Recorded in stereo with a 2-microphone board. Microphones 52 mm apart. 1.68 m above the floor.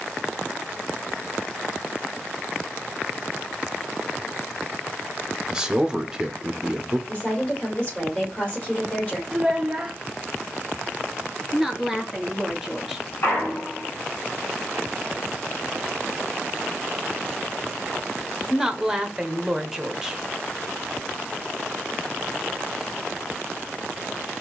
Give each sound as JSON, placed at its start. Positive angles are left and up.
{"t": 5.5, "sound": "a man speaking", "side_deg": -15, "distance_m": 0.8}
{"t": 7.1, "sound": "a woman speaking", "side_deg": 25, "distance_m": 3.0}
{"t": 9.3, "sound": "a child speaking", "side_deg": -5, "distance_m": 1.0}
{"t": 11.5, "sound": "a woman speaking", "side_deg": 0, "distance_m": 2.5}
{"t": 13.2, "sound": "a clunk", "side_deg": 45, "distance_m": 2.5}
{"t": 18.5, "sound": "a woman speaking", "side_deg": -5, "distance_m": 1.1}